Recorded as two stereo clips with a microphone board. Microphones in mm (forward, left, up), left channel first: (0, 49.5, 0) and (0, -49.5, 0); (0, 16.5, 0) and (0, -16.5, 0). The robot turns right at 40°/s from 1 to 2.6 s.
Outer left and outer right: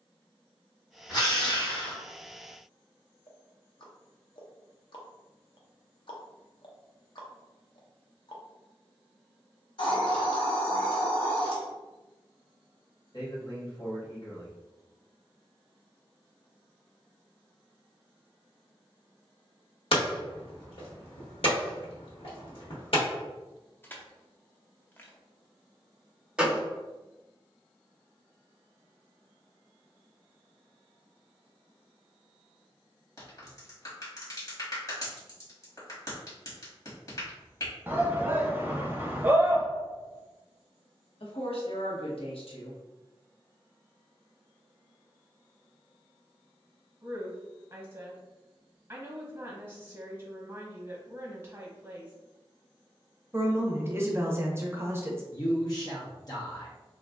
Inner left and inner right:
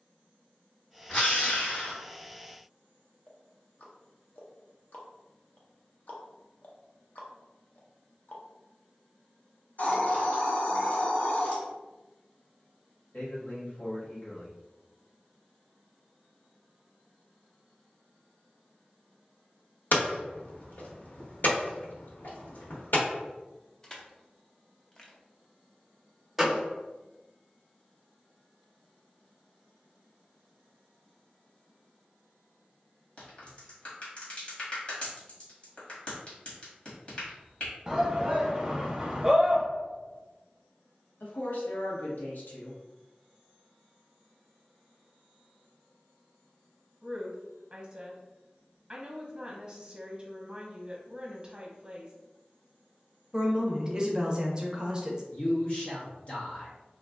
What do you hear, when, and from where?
1.1 s a drill: 45° left, 1.6 m; by 2.0 s 80° left, 1.6 m
3.3 s ticking: 50° left (ahead or behind), 0.6 m
9.8 s a hiss: 60° left (ahead or behind), 1.2 m
13.1 s a man speaking: 45° left (ahead or behind), 1.2 m
19.9 s hammering: 65° left (ahead or behind), 1.2 m
23.8 s crushing: 20° left (ahead or behind), 0.6 m
26.4 s a gunshot: 10° right (ahead or behind), 0.8 m
33.2 s a crack: 35° left (ahead or behind), 1.4 m
37.9 s a shout: 20° right (ahead or behind), 0.7 m
41.2 s a woman speaking: 70° left (ahead or behind), 1.1 m
47.0 s a woman speaking: 25° right (ahead or behind), 1.1 m
53.3 s a woman speaking: 25° right (ahead or behind), 0.6 m
55.3 s a man speaking: 40° left (ahead or behind), 0.7 m